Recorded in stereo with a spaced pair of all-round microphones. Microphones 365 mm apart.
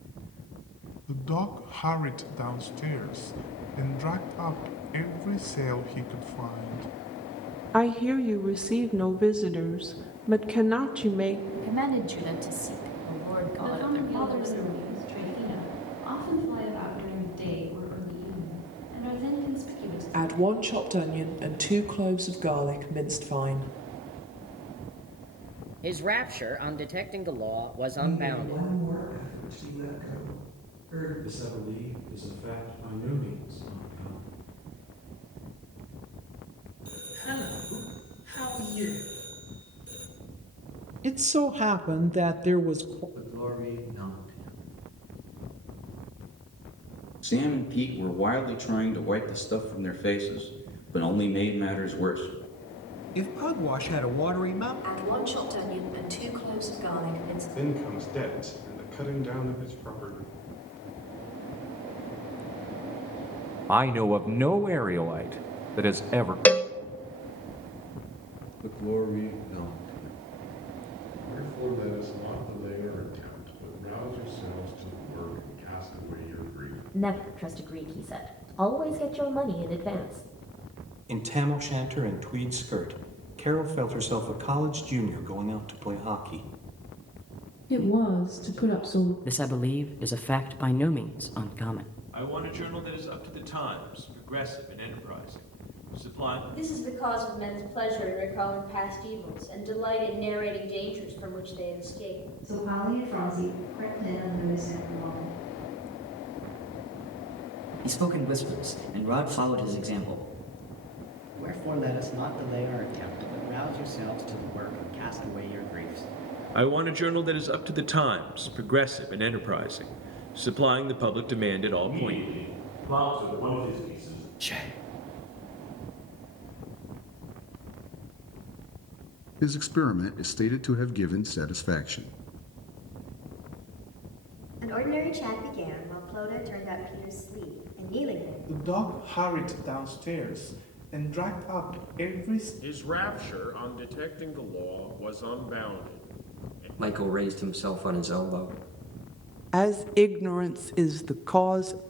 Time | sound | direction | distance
1.1 | a man speaking | 70° left (ahead or behind) | 0.9 m
7.7 | a woman speaking | 5° right (ahead or behind) | 1.2 m
11.6 | a woman speaking | 70° right (ahead or behind) | 1.4 m
13.6 | a woman speaking | 80° right | 4.5 m
20.1 | a woman speaking | 20° right (ahead or behind) | 1.4 m
25.8 | a man speaking | 25° right (ahead or behind) | 0.6 m
28.0 | a woman speaking | 45° right (ahead or behind) | 8 m
31.2 | a man speaking | 40° right (ahead or behind) | 5 m
36.9 | a man speaking | 40° left (ahead or behind) | 3 m
41.0 | a woman speaking | 20° right (ahead or behind) | 0.8 m
43.1 | a man speaking | 85° right | 5 m
47.2 | a man speaking | 30° left (ahead or behind) | 2 m
53.1 | a man speaking | 50° left (ahead or behind) | 0.9 m
54.8 | a woman speaking | 60° right (ahead or behind) | 5.5 m
57.5 | a man speaking | 5° left (ahead or behind) | 5 m
63.7 | a man speaking | 5° right (ahead or behind) | 0.7 m
66.5 | a cowbell | 5° left (ahead or behind) | 0.5 m
68.6 | a man speaking | 25° left (ahead or behind) | 2.0 m
71.2 | a man speaking | 40° right (ahead or behind) | 9.5 m
76.9 | a woman speaking | centre (ahead or behind) | 1.5 m
81.1 | a man speaking | 20° right (ahead or behind) | 1.5 m
87.7 | a woman speaking | 30° left (ahead or behind) | 1.0 m
89.2 | a man speaking | 5° left (ahead or behind) | 0.7 m
92.1 | a man speaking | 70° right (ahead or behind) | 2.5 m
96.5 | a woman speaking | 15° left (ahead or behind) | 6.5 m
102.4 | a woman speaking | 45° right (ahead or behind) | 6.5 m
107.8 | a man speaking | 65° right (ahead or behind) | 2 m
111.4 | a man speaking | 35° right (ahead or behind) | 3 m
116.5 | a man speaking | 35° right (ahead or behind) | 0.7 m
121.8 | a man speaking | 55° right (ahead or behind) | 5.5 m
124.4 | whispering | centre (ahead or behind) | 1.3 m
129.4 | a man speaking | 45° left (ahead or behind) | 0.5 m
134.6 | a woman speaking | 80° left | 3.5 m
138.5 | a man speaking | 20° left (ahead or behind) | 3 m
142.6 | a man speaking | 45° left (ahead or behind) | 1.5 m
146.8 | a man speaking | 45° right (ahead or behind) | 1.3 m
149.5 | a woman speaking | centre (ahead or behind) | 0.5 m